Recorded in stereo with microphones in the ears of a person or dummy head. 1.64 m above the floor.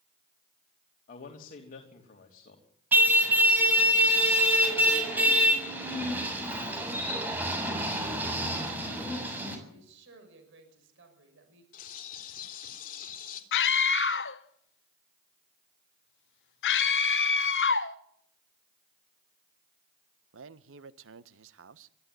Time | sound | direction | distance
1.1 | a man speaking | 50° left (ahead or behind) | 3 m
2.9 | a car horn | 10° right (ahead or behind) | 7 m
9.7 | a woman speaking | 75° right (ahead or behind) | 6 m
11.7 | a bird | 50° left (ahead or behind) | 3.5 m
13.5 | a scream | 70° left (ahead or behind) | 1.0 m
20.3 | a man speaking | 75° right (ahead or behind) | 1.2 m